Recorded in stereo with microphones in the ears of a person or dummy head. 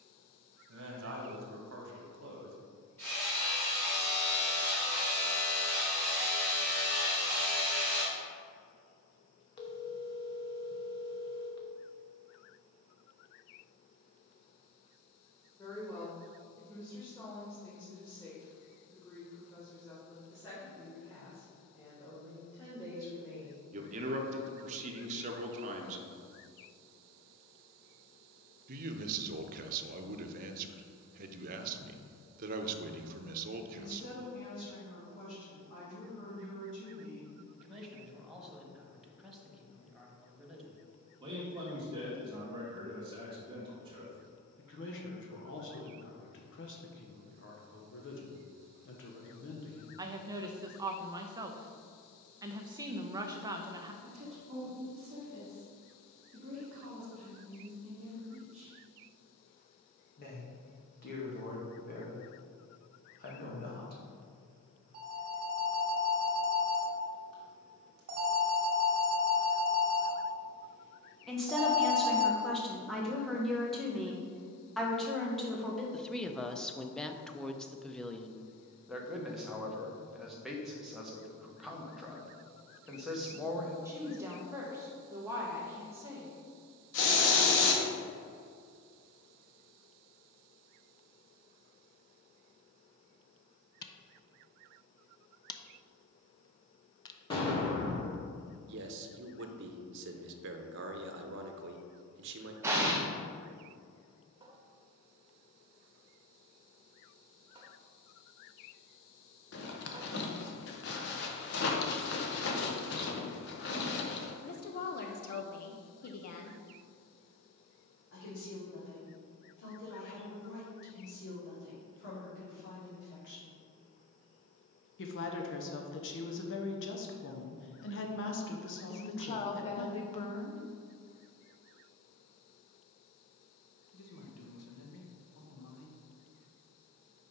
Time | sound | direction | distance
0.7 | a man speaking | 70° right (ahead or behind) | 1.4 m
3.0 | hammering | 15° left (ahead or behind) | 2.5 m
9.6 | a phone ringing | 30° left (ahead or behind) | 0.8 m
15.6 | a woman speaking | 20° left (ahead or behind) | 1.8 m
20.3 | a woman speaking | 15° left (ahead or behind) | 2 m
23.7 | a man speaking | 35° right (ahead or behind) | 0.7 m
28.7 | a man speaking | 50° right (ahead or behind) | 0.7 m
33.7 | a woman speaking | 40° left (ahead or behind) | 2.5 m
37.5 | a man speaking | centre (ahead or behind) | 1.4 m
41.2 | a man speaking | 25° right (ahead or behind) | 1.4 m
44.6 | a man speaking | 60° left (ahead or behind) | 1.2 m
50.0 | a woman speaking | 20° right (ahead or behind) | 0.7 m
54.0 | a woman speaking | 35° right (ahead or behind) | 1.8 m
60.2 | a man speaking | 50° left (ahead or behind) | 2.0 m
64.9 | a phone ringing | 50° right (ahead or behind) | 1.4 m
71.3 | a woman speaking | 5° left (ahead or behind) | 1.3 m
75.9 | a woman speaking | 5° left (ahead or behind) | 0.5 m
78.9 | a man speaking | centre (ahead or behind) | 1.2 m
83.8 | a woman speaking | 15° right (ahead or behind) | 1.2 m
86.9 | a hiss | 70° left (ahead or behind) | 1.4 m
93.8 | a camera shutter | 20° left (ahead or behind) | 0.6 m
97.3 | an explosion | 30° left (ahead or behind) | 2 m
98.7 | a man speaking | 65° right (ahead or behind) | 0.8 m
102.6 | an explosion | 15° right (ahead or behind) | 0.7 m
104.4 | a cupboard door | 20° right (ahead or behind) | 1.0 m
109.5 | a zipper | 55° left (ahead or behind) | 1.0 m
114.4 | a woman speaking | 50° left (ahead or behind) | 1.0 m
118.1 | a woman speaking | 75° left (ahead or behind) | 2.5 m
125.0 | a woman speaking | 50° left (ahead or behind) | 0.8 m
128.9 | a woman speaking | 35° left (ahead or behind) | 0.9 m
133.9 | a man speaking | 75° left (ahead or behind) | 1.4 m